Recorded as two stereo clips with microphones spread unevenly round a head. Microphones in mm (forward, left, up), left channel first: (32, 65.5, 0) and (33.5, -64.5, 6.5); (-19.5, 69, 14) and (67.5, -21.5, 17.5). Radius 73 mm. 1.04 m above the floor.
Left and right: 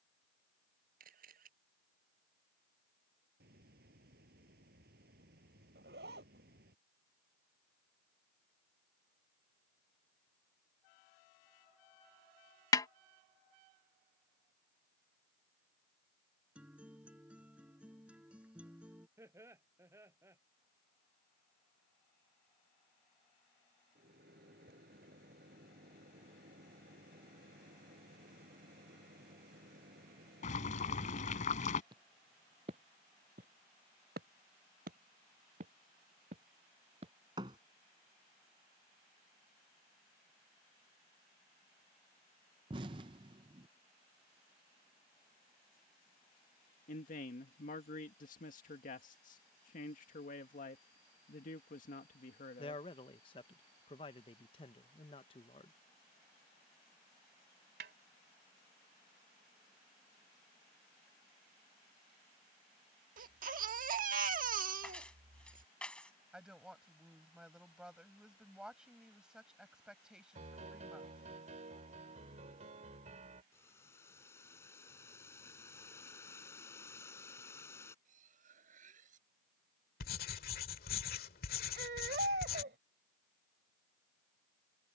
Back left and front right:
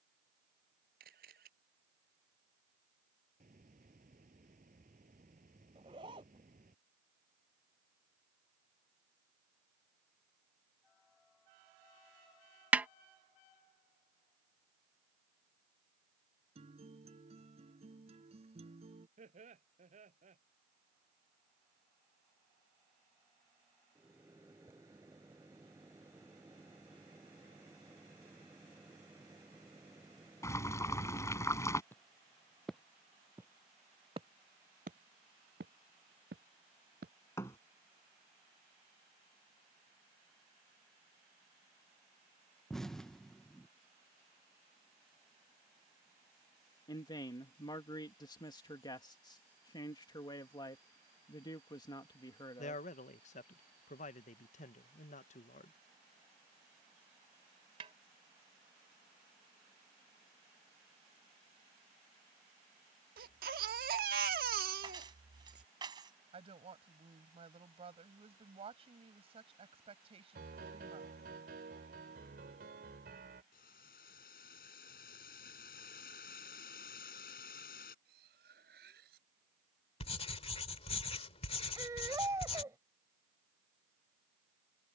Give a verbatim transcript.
In vain, Marguerite dismissed her guests, changed her way of life. The Duke was not to be heard of. They are readily accepted, provided they be tender and not too large. I don't want to wound my little brother, who has been watching me with such expectation for three months.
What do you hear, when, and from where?
1.0 s a camera shutter: 75° right
3.4 s a hiss: 90° right
5.8 s a zipper: 105° right
12.7 s a snare drum: 30° left
16.6 s a guitar: 10° right
19.2 s laughter: 20° right
23.9 s a microwave: 120° right
30.4 s boiling: 65° left
31.9 s footsteps: 150° right; by 37.1 s 45° right
37.4 s a thud: 150° right
42.7 s an explosion: 140° right
46.9 s a man speaking: 80° left
52.6 s a man speaking: 140° left
57.8 s a snare drum: 105° right
63.2 s a baby crying: 70° right
64.8 s keys jangling: 10° left
66.3 s a woman speaking: 5° right
70.3 s a piano: 55° right
73.5 s boiling: 165° left
78.0 s cutlery clinking: 65° right
80.0 s writing: 95° left
81.8 s a baby crying: 120° right